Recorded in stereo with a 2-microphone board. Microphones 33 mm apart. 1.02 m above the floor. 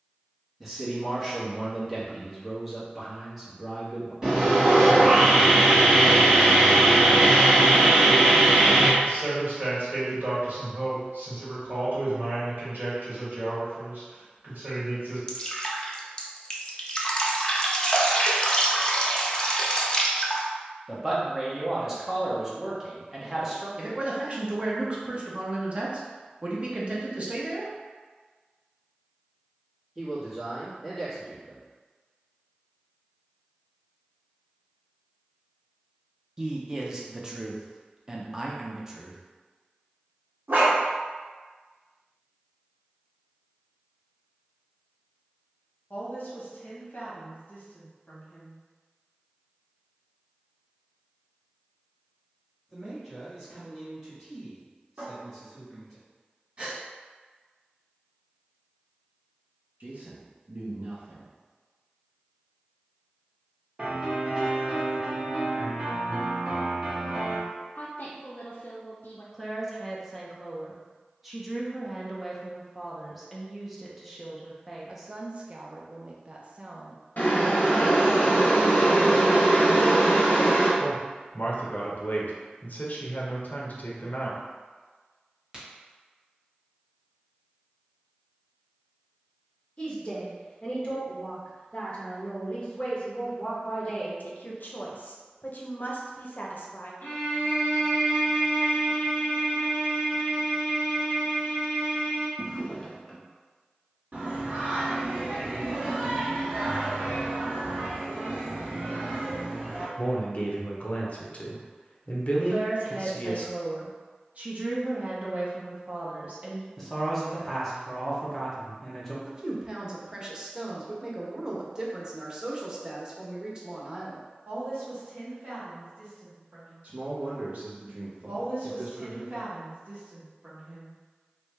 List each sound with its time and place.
0.6 s a man speaking: centre (ahead or behind), 1.4 m
4.2 s sawing: 15° right (ahead or behind), 1.6 m
9.0 s a man speaking: 65° right (ahead or behind), 1.8 m
15.3 s dripping: 30° left (ahead or behind), 0.5 m
20.9 s a man speaking: 10° right (ahead or behind), 0.9 m
23.8 s a man speaking: 40° right (ahead or behind), 0.7 m
29.9 s a man speaking: centre (ahead or behind), 1.6 m
36.4 s a man speaking: 20° right (ahead or behind), 0.5 m
40.5 s a dog barking: 70° right (ahead or behind), 1.1 m
45.9 s a woman speaking: 55° left (ahead or behind), 1.3 m
52.7 s a man speaking: 10° left (ahead or behind), 1.9 m
55.0 s a cupboard door: 70° right (ahead or behind), 1.5 m
56.6 s a gasp: 25° right (ahead or behind), 1.2 m
59.8 s a man speaking: 55° right (ahead or behind), 1.0 m
63.8 s a piano: 25° right (ahead or behind), 0.9 m
67.8 s a woman speaking: 65° left (ahead or behind), 0.5 m
69.3 s a woman speaking: centre (ahead or behind), 0.6 m
74.9 s a woman speaking: 35° right (ahead or behind), 0.6 m
77.2 s boiling: 55° left (ahead or behind), 1.1 m
80.8 s a man speaking: 60° left (ahead or behind), 0.7 m
85.5 s a crack: 15° right (ahead or behind), 1.3 m
89.8 s a woman speaking: 35° left (ahead or behind), 1.2 m
94.2 s a woman speaking: 60° left (ahead or behind), 0.7 m
97.0 s a violin: 75° left (ahead or behind), 0.9 m
102.4 s a drawer: 20° left (ahead or behind), 0.6 m
104.1 s singing: 40° right (ahead or behind), 1.4 m
110.0 s a man speaking: 40° left (ahead or behind), 0.7 m
112.5 s a woman speaking: 50° right (ahead or behind), 0.8 m
116.8 s a man speaking: 10° left (ahead or behind), 1.0 m
119.2 s a woman speaking: 25° right (ahead or behind), 0.8 m
124.5 s a woman speaking: 65° right (ahead or behind), 1.8 m
126.8 s a man speaking: 45° right (ahead or behind), 1.0 m
128.3 s a woman speaking: 60° right (ahead or behind), 1.5 m